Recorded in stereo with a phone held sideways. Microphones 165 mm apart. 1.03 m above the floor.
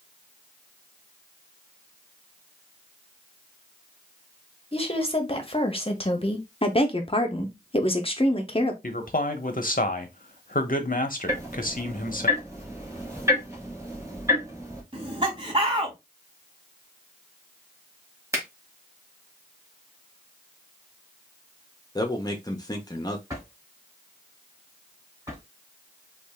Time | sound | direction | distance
4.7 | a woman speaking | 40° left (ahead or behind) | 0.9 m
6.6 | a woman speaking | 40° left (ahead or behind) | 0.8 m
8.8 | a man speaking | 65° left (ahead or behind) | 0.8 m
11.3 | ticking | 20° right (ahead or behind) | 1.8 m
14.9 | laughter | 35° right (ahead or behind) | 2.5 m
18.3 | a finger snap | 20° right (ahead or behind) | 1.3 m
21.9 | a man speaking | 25° left (ahead or behind) | 0.9 m
23.3 | a drawer | 25° right (ahead or behind) | 2.5 m